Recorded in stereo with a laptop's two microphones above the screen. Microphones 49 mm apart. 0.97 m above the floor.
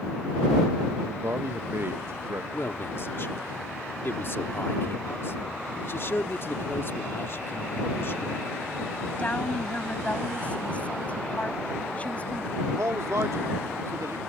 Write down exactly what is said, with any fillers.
Bobby had made correct. Well then, said she. It was so hard it was. She showed me to the place where now she can publish her. Down in her rebellious and insulting heart, she was thinking. Paul's larger, so that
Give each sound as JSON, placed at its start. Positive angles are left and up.
{"t": 1.1, "sound": "a man speaking", "side_deg": -50}
{"t": 2.5, "sound": "a man speaking", "side_deg": 50}
{"t": 9.2, "sound": "a woman speaking", "side_deg": 25}
{"t": 12.7, "sound": "a man speaking", "side_deg": -80}